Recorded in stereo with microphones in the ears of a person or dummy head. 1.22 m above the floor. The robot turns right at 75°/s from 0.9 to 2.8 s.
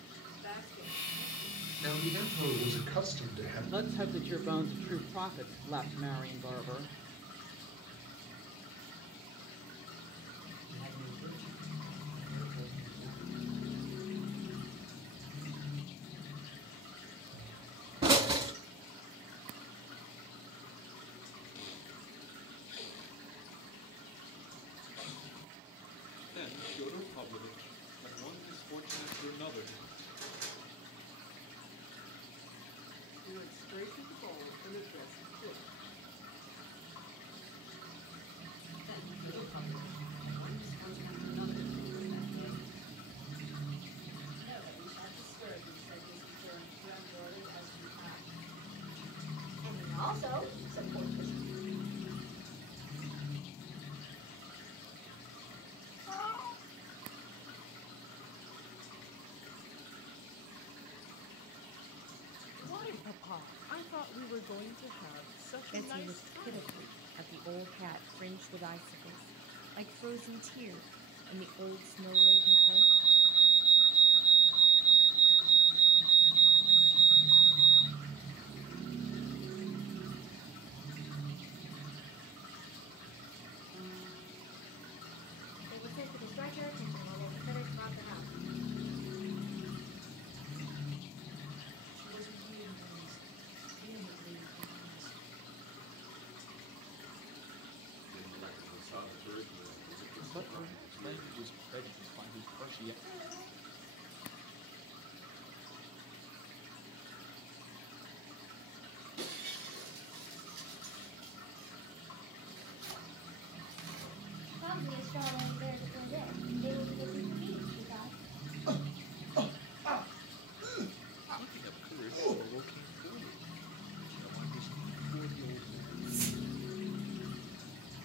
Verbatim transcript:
Now, the emperor was accustomed to have... Let's hope that your bone's a true prophet, laughed Marion Barber. Then Fyodor Pavlovich had one misfortune after another. He went straight to the ball and addressed the court. Then Fyodor Pavlovich had one misfortune after another. I know that we shall disturb you, said his granddaughter as we act. And we also support his Papa, I thought we were going to have such a Betsy nice looked pitifully at the old hat fringed with icicles, like frozen tears, and the old snow-laden coat. They were said to distract your attention while they considered about the house. But her language was prejudiced by his partiality. Probably a straw laying there before there. They will be looking for me, she thought. Looking up courage, Laurel came forward. Now on his knee toward the old man.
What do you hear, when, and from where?
0.3 s a woman speaking: 90° left, 3.5 m; by 1.6 s 140° left, 3.5 m
1.8 s a man speaking: 170° left, 4.5 m; by 3.6 s 115° right, 4.5 m
3.7 s a woman speaking: 15° right (ahead or behind), 0.7 m
10.7 s a man speaking: 85° right, 6.5 m
17.3 s a pop: 20° right (ahead or behind), 0.9 m
21.6 s a squeak: 15° left (ahead or behind), 0.9 m
26.3 s a man speaking: 30° left (ahead or behind), 1.9 m
28.9 s a cupboard door: 65° right (ahead or behind), 3 m
33.2 s a woman speaking: 35° left (ahead or behind), 1.7 m
38.9 s a man speaking: 65° left (ahead or behind), 2.5 m
44.4 s a woman speaking: 65° right (ahead or behind), 5.5 m
49.6 s a woman speaking: 85° right, 6.5 m
56.1 s a cat meowing: 15° left (ahead or behind), 0.5 m
62.6 s a woman speaking: 50° left (ahead or behind), 0.5 m
65.7 s a woman speaking: 40° right (ahead or behind), 0.7 m
72.1 s a fire alarm: 75° right (ahead or behind), 4.5 m
83.7 s a piano: 50° right (ahead or behind), 1.4 m
85.7 s a woman speaking: 50° left (ahead or behind), 2.0 m
92.0 s a woman speaking: 60° right (ahead or behind), 3.5 m
98.1 s a man speaking: 70° right (ahead or behind), 7.5 m
100.3 s a man speaking: 20° right (ahead or behind), 1.0 m
103.0 s a child speaking: 85° right, 6.5 m
109.2 s breaking glass: 65° right (ahead or behind), 6 m
112.5 s tearing paper: 70° right (ahead or behind), 4.5 m
114.6 s a woman speaking: 45° right (ahead or behind), 1.9 m
118.7 s a shout: 75° right (ahead or behind), 1.1 m
121.4 s a man speaking: 60° left (ahead or behind), 0.7 m
126.0 s a whoosh: 45° right (ahead or behind), 0.7 m